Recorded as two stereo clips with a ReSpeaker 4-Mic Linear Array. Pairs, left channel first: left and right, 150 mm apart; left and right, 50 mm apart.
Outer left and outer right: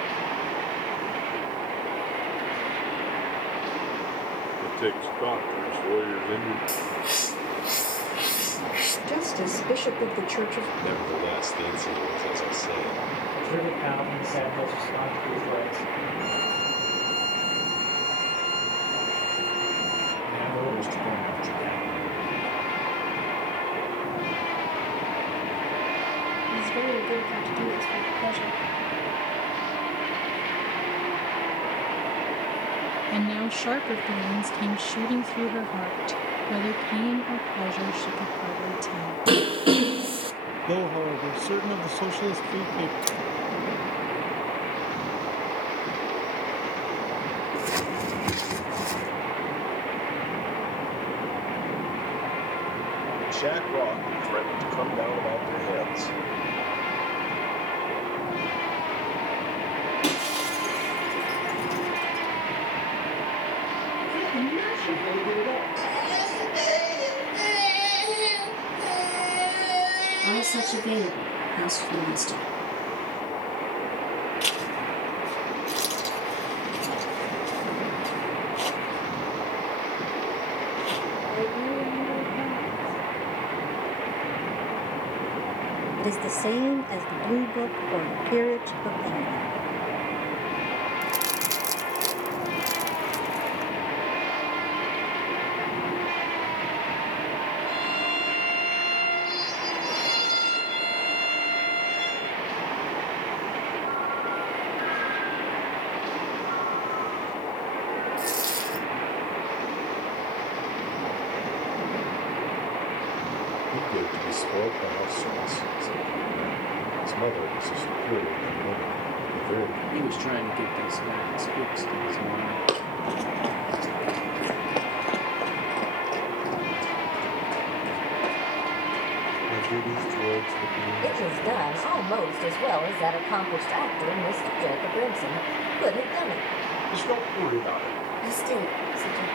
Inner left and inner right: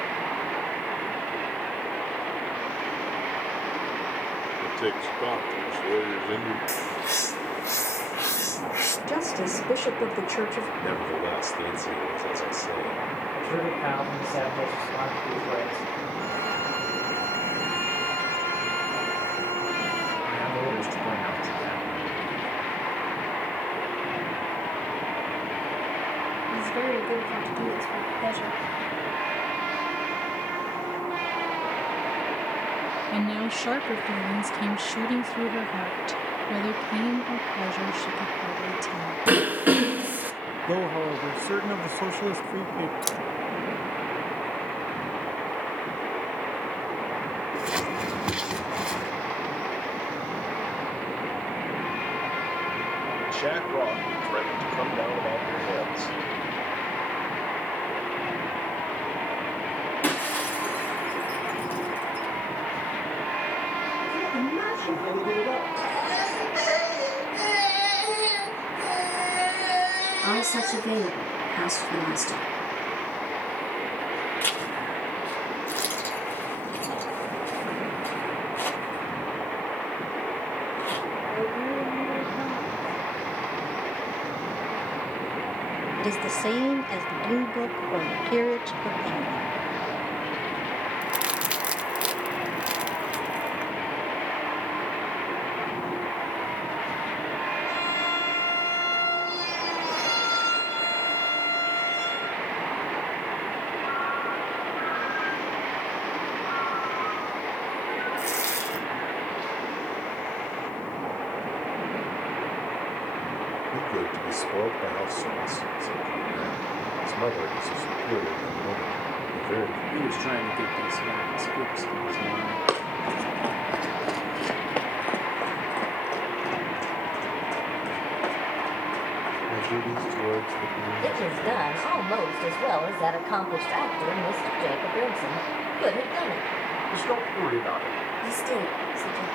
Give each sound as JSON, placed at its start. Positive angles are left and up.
{"t": 4.6, "sound": "a man speaking", "side_deg": 10, "distance_m": 1.6}
{"t": 6.7, "sound": "a bird", "side_deg": 70, "distance_m": 1.0}
{"t": 9.1, "sound": "a woman speaking", "side_deg": 75, "distance_m": 2.5}
{"t": 10.8, "sound": "a man speaking", "side_deg": 60, "distance_m": 2.5}
{"t": 13.3, "sound": "a man speaking", "side_deg": 80, "distance_m": 4.5}
{"t": 16.2, "sound": "a violin", "side_deg": 75, "distance_m": 5.5}
{"t": 20.2, "sound": "a man speaking", "side_deg": 65, "distance_m": 7.5}
{"t": 26.5, "sound": "a woman speaking", "side_deg": -55, "distance_m": 1.9}
{"t": 33.1, "sound": "a woman speaking", "side_deg": 5, "distance_m": 1.1}
{"t": 39.3, "sound": "throat clearing", "side_deg": -35, "distance_m": 0.8}
{"t": 40.7, "sound": "a man speaking", "side_deg": -50, "distance_m": 0.7}
{"t": 43.0, "sound": "scissors", "side_deg": 5, "distance_m": 0.6}
{"t": 47.5, "sound": "scissors", "side_deg": -20, "distance_m": 2.5}
{"t": 53.3, "sound": "a man speaking", "side_deg": 25, "distance_m": 3.0}
{"t": 60.0, "sound": "breaking glass", "side_deg": 45, "distance_m": 3.5}
{"t": 64.0, "sound": "a man speaking", "side_deg": 80, "distance_m": 9.5}
{"t": 65.8, "sound": "a baby crying", "side_deg": 65, "distance_m": 5.0}
{"t": 70.2, "sound": "a woman speaking", "side_deg": 85, "distance_m": 10.0}
{"t": 74.4, "sound": "a zipper", "side_deg": 50, "distance_m": 2.0}
{"t": 81.3, "sound": "a woman speaking", "side_deg": 40, "distance_m": 2.5}
{"t": 86.0, "sound": "a woman speaking", "side_deg": 15, "distance_m": 1.0}
{"t": 91.0, "sound": "a crack", "side_deg": -25, "distance_m": 0.7}
{"t": 97.7, "sound": "a violin", "side_deg": 85, "distance_m": 9.5}
{"t": 103.8, "sound": "a ringtone", "side_deg": 90, "distance_m": 6.0}
{"t": 108.2, "sound": "a dropped coin", "side_deg": 70, "distance_m": 2.5}
{"t": 113.7, "sound": "a man speaking", "side_deg": 65, "distance_m": 3.0}
{"t": 119.9, "sound": "a man speaking", "side_deg": -65, "distance_m": 1.2}
{"t": 122.7, "sound": "running footsteps", "side_deg": -60, "distance_m": 1.5}
{"t": 129.5, "sound": "a man speaking", "side_deg": 40, "distance_m": 1.8}
{"t": 131.0, "sound": "a woman speaking", "side_deg": 25, "distance_m": 3.0}
{"t": 136.9, "sound": "a man speaking", "side_deg": 50, "distance_m": 3.5}
{"t": 138.2, "sound": "a woman speaking", "side_deg": 70, "distance_m": 3.5}